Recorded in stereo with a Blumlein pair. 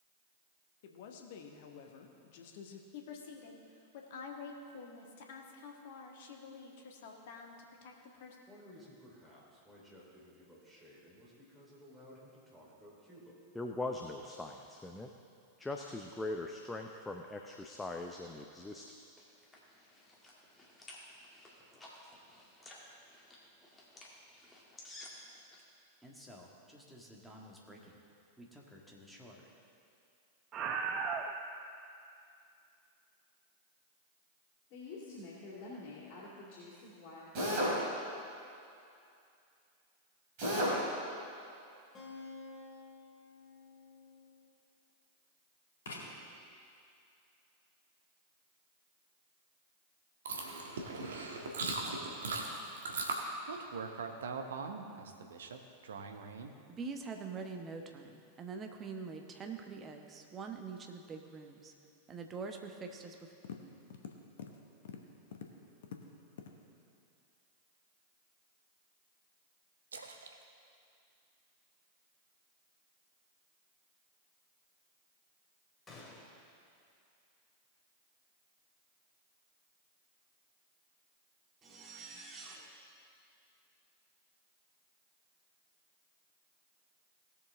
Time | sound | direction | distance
0.8 | a woman speaking | 50° left | 1.1 m
2.9 | a woman speaking | 50° left | 1.6 m
8.5 | a man speaking | 10° right | 4 m
13.6 | a man speaking | 10° left | 0.6 m
19.2 | chewing | 10° left | 2.0 m
26.0 | a man speaking | straight ahead | 1.7 m
30.5 | a scream | 30° right | 0.6 m
34.7 | a woman speaking | 40° left | 2.5 m
37.4 | a drill | 45° right | 4 m
42.0 | a guitar | 15° left | 3 m
45.9 | writing | 65° left | 2.5 m
50.2 | chewing | 65° right | 1.4 m
53.5 | a man speaking | 65° right | 1.0 m
56.7 | a woman speaking | 25° right | 1.1 m
63.4 | tapping | 55° left | 0.9 m
69.9 | a splash | 70° right | 0.8 m
75.9 | a gunshot | 15° left | 1.9 m
81.6 | a zipper | 25° right | 1.6 m